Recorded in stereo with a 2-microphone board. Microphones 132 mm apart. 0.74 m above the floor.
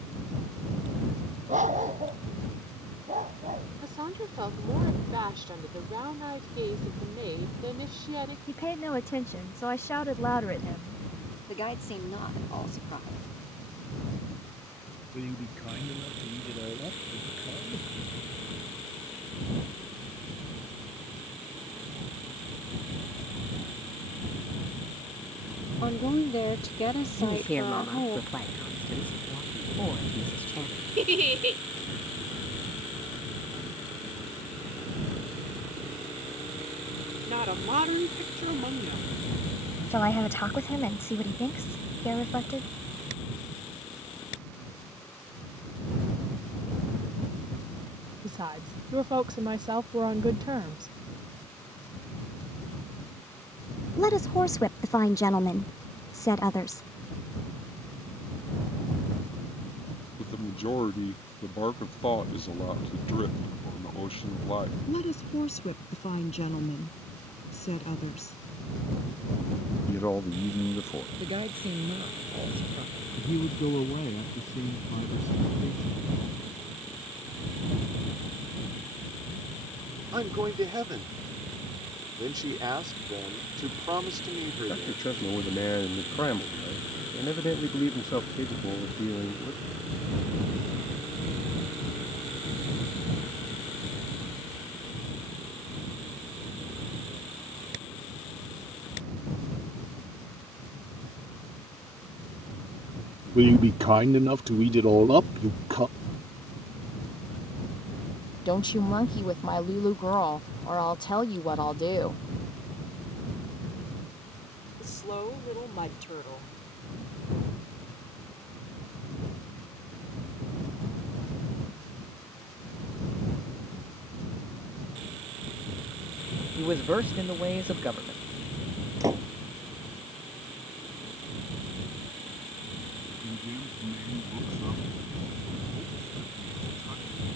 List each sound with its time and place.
1.5 s a dog barking: 70° right (ahead or behind); by 3.7 s 75° right (ahead or behind)
3.8 s a woman speaking: 35° right (ahead or behind)
8.5 s a woman speaking: 20° left (ahead or behind)
11.5 s a woman speaking: 45° left (ahead or behind)
15.1 s a man speaking: 5° left (ahead or behind)
25.8 s a woman speaking: 45° left (ahead or behind)
27.2 s a woman speaking: 10° left (ahead or behind)
31.0 s a giggle: 75° right (ahead or behind)
37.3 s a woman speaking: 65° right (ahead or behind)
39.9 s a woman speaking: 15° left (ahead or behind)
48.2 s a woman speaking: 35° right (ahead or behind)
54.0 s a woman speaking: 25° left (ahead or behind)
60.2 s a man speaking: 45° left (ahead or behind)
64.9 s a woman speaking: 55° left (ahead or behind)
69.9 s a man speaking: 20° left (ahead or behind)
71.2 s a woman speaking: 45° right (ahead or behind)
73.2 s a man speaking: 65° left (ahead or behind)
80.1 s a man speaking: 30° right (ahead or behind)
84.7 s a man speaking: 30° left (ahead or behind)
103.3 s a man speaking: 50° right (ahead or behind)
108.5 s a woman speaking: 35° left (ahead or behind)
114.8 s a woman speaking: 60° left (ahead or behind)
126.6 s a man speaking: 10° right (ahead or behind)
129.0 s a door slam: 25° right (ahead or behind)
133.1 s a man speaking: 20° right (ahead or behind)